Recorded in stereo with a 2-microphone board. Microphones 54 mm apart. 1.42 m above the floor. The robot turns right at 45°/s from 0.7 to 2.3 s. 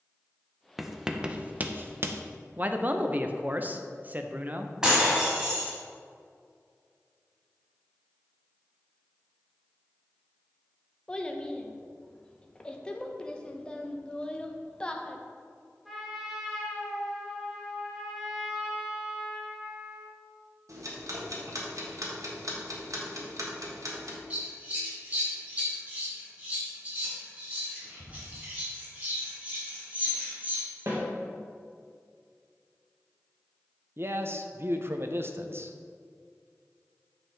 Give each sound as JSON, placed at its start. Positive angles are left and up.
{"t": 0.8, "sound": "writing", "side_deg": 0, "distance_m": 0.6}
{"t": 2.6, "sound": "a man speaking", "side_deg": -30, "distance_m": 0.6}
{"t": 4.8, "sound": "breaking glass", "side_deg": -15, "distance_m": 2.0}
{"t": 11.1, "sound": "a child speaking", "side_deg": 15, "distance_m": 0.8}
{"t": 15.8, "sound": "a trumpet", "side_deg": 0, "distance_m": 1.5}
{"t": 20.7, "sound": "ticking", "side_deg": -80, "distance_m": 1.4}
{"t": 24.3, "sound": "scissors", "side_deg": -30, "distance_m": 3.0}
{"t": 30.9, "sound": "a snare drum", "side_deg": -60, "distance_m": 1.8}
{"t": 34.0, "sound": "a man speaking", "side_deg": -45, "distance_m": 0.6}